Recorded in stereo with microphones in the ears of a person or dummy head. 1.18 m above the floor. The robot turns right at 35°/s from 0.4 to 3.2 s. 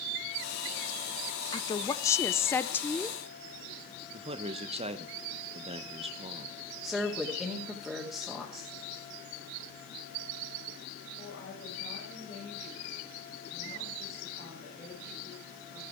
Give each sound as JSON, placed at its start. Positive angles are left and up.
{"t": 1.5, "sound": "a woman speaking", "side_deg": 20, "distance_m": 0.6}
{"t": 4.1, "sound": "a man speaking", "side_deg": -30, "distance_m": 1.0}
{"t": 6.8, "sound": "a woman speaking", "side_deg": 5, "distance_m": 2.5}
{"t": 11.2, "sound": "a woman speaking", "side_deg": 30, "distance_m": 7.5}